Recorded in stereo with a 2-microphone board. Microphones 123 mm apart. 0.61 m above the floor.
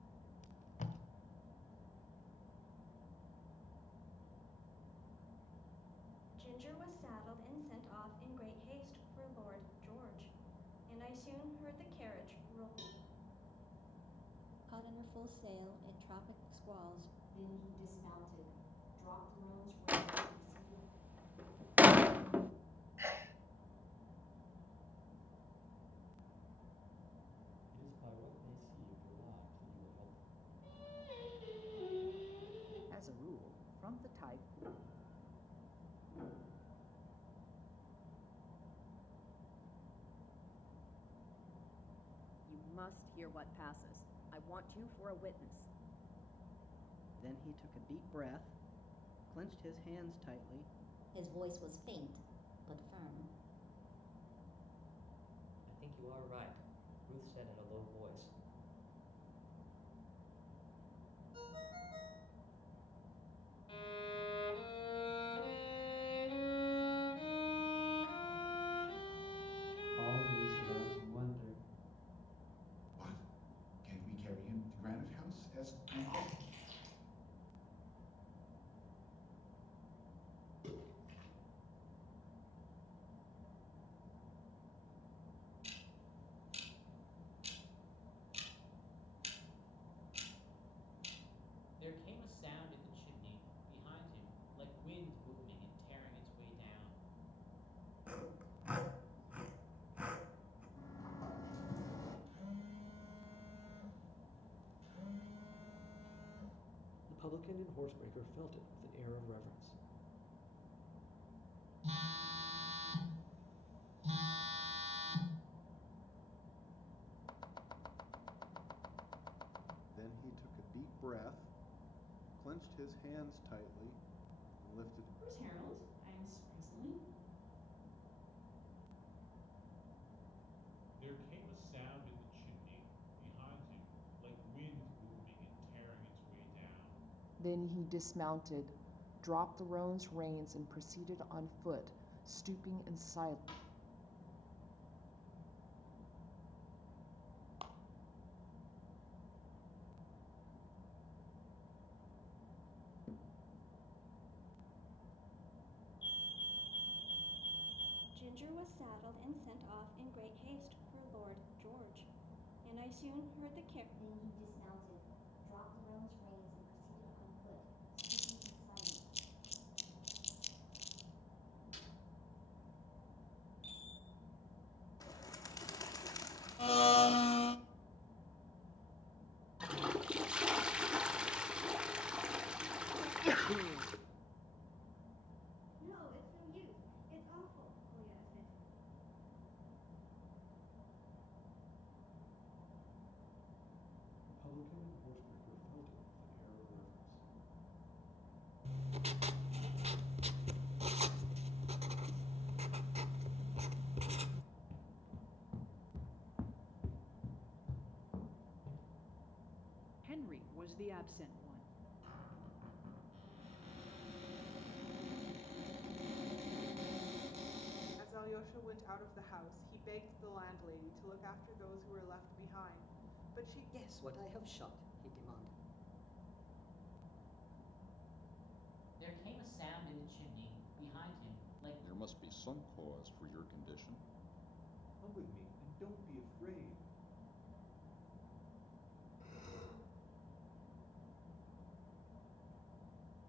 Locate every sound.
0.4 s tape being pulled: 80° left, 1.1 m
6.4 s a woman speaking: centre (ahead or behind), 3.5 m
12.8 s a cowbell: 80° right, 3 m
14.7 s a woman speaking: 40° right (ahead or behind), 1.3 m
17.3 s a woman speaking: 60° left (ahead or behind), 5.5 m
19.9 s a door slam: 10° right (ahead or behind), 0.6 m
23.0 s a sneeze: 20° right (ahead or behind), 0.7 m
27.7 s a man speaking: 80° right, 2.5 m
30.6 s singing: 75° left (ahead or behind), 6 m
32.9 s a man speaking: 25° right (ahead or behind), 0.9 m
34.6 s a piano: 20° right (ahead or behind), 0.7 m
36.1 s a piano: 15° left (ahead or behind), 3 m
42.5 s a woman speaking: 15° left (ahead or behind), 0.8 m
47.2 s a man speaking: 5° right (ahead or behind), 0.6 m
51.1 s a woman speaking: 40° right (ahead or behind), 1.7 m
55.7 s a man speaking: 65° right (ahead or behind), 2.5 m
61.3 s a ringtone: 45° right (ahead or behind), 2.5 m
63.7 s a violin: 45° left (ahead or behind), 1.8 m
70.0 s a man speaking: 35° right (ahead or behind), 4.5 m
73.0 s a man speaking: centre (ahead or behind), 5 m
75.9 s chewing: 85° right, 4 m
80.6 s a splash: 75° right (ahead or behind), 6.5 m
85.6 s ticking: 55° right (ahead or behind), 2 m
91.8 s a man speaking: 50° left (ahead or behind), 3.5 m
98.1 s sawing: 10° right (ahead or behind), 2 m
100.8 s a sliding door: 30° left (ahead or behind), 2.5 m
102.3 s a phone buzzing: 55° right (ahead or behind), 2.5 m
107.1 s a man speaking: 65° left (ahead or behind), 1.4 m
111.8 s a phone buzzing: 60° right (ahead or behind), 2 m
117.3 s chopping: 35° left (ahead or behind), 0.6 m
119.9 s a man speaking: 30° left (ahead or behind), 1.2 m
125.2 s a woman speaking: 70° right (ahead or behind), 5.5 m
131.0 s a man speaking: 70° right (ahead or behind), 3 m
137.4 s a woman speaking: 30° right (ahead or behind), 0.6 m
143.5 s a snare drum: 40° left (ahead or behind), 4 m
147.6 s a clap: 50° right (ahead or behind), 1.2 m
153.1 s a thud: 10° left (ahead or behind), 0.7 m
156.0 s a fire alarm: 10° right (ahead or behind), 2.5 m
158.2 s a woman speaking: 55° right (ahead or behind), 1.4 m
163.9 s a woman speaking: 65° left (ahead or behind), 4.5 m
168.0 s chewing: 55° left (ahead or behind), 0.8 m
171.7 s a snare drum: 70° right (ahead or behind), 8.5 m
173.6 s a chime: 65° left (ahead or behind), 5 m
175.0 s a bird: 30° left (ahead or behind), 1.3 m
176.6 s a blender: 50° left (ahead or behind), 0.6 m
179.6 s a toilet flushing: 10° right (ahead or behind), 1.1 m
183.0 s a sneeze: centre (ahead or behind), 0.6 m
185.8 s a woman speaking: 80° right, 8.5 m
194.3 s a man speaking: 80° left, 3.5 m
198.7 s writing: 60° right (ahead or behind), 0.6 m
204.5 s footsteps: 75° right (ahead or behind), 3 m; by 209.0 s 50° left (ahead or behind), 4 m
210.0 s a woman speaking: 10° right (ahead or behind), 0.9 m
212.0 s a cupboard door: 60° right (ahead or behind), 5 m
218.0 s a woman speaking: 30° left (ahead or behind), 1.5 m
223.7 s a man speaking: centre (ahead or behind), 1.9 m
229.0 s a man speaking: 35° left (ahead or behind), 4.5 m
231.8 s a man speaking: 35° left (ahead or behind), 0.7 m
235.0 s a man speaking: 5° left (ahead or behind), 1.8 m
239.2 s breathing: 85° left, 5.5 m